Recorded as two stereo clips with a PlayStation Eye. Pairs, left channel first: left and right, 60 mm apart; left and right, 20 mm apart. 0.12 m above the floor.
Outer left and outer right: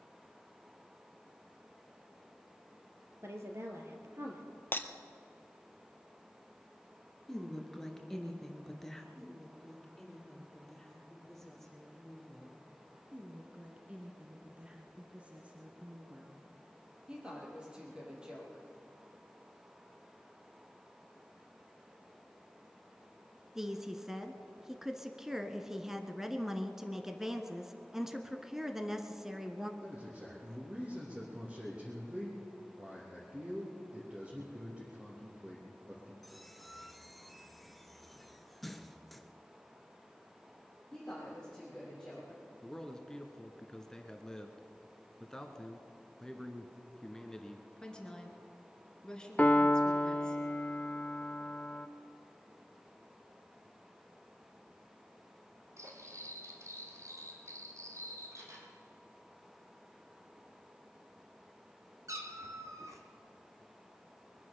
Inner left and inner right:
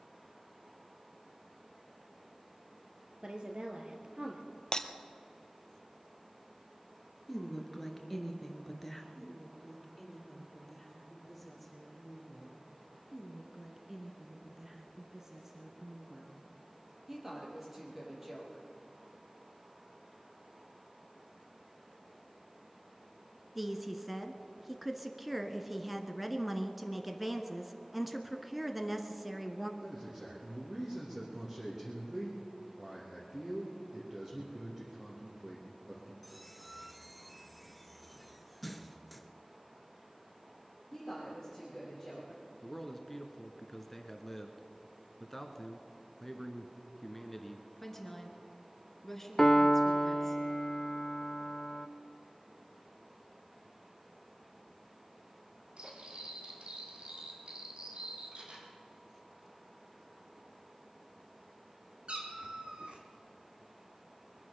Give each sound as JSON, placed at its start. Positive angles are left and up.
{"t": 3.2, "sound": "a woman speaking", "side_deg": -45, "distance_m": 2.5}
{"t": 4.7, "sound": "breaking glass", "side_deg": 35, "distance_m": 0.9}
{"t": 7.3, "sound": "a woman speaking", "side_deg": 5, "distance_m": 1.8}
{"t": 9.2, "sound": "a woman speaking", "side_deg": 5, "distance_m": 3.5}
{"t": 13.1, "sound": "a woman speaking", "side_deg": -20, "distance_m": 1.6}
{"t": 17.1, "sound": "a woman speaking", "side_deg": -15, "distance_m": 4.0}
{"t": 23.6, "sound": "a woman speaking", "side_deg": -5, "distance_m": 1.1}
{"t": 29.8, "sound": "a man speaking", "side_deg": -20, "distance_m": 2.5}
{"t": 36.2, "sound": "a squeak", "side_deg": 0, "distance_m": 0.7}
{"t": 40.9, "sound": "a woman speaking", "side_deg": 5, "distance_m": 4.5}
{"t": 42.6, "sound": "a man speaking", "side_deg": 10, "distance_m": 1.2}
{"t": 47.8, "sound": "a woman speaking", "side_deg": 15, "distance_m": 1.9}
{"t": 49.4, "sound": "a piano", "side_deg": 25, "distance_m": 0.7}
{"t": 55.8, "sound": "cutlery clinking", "side_deg": -55, "distance_m": 2.5}
{"t": 62.1, "sound": "a cat meowing", "side_deg": -60, "distance_m": 1.5}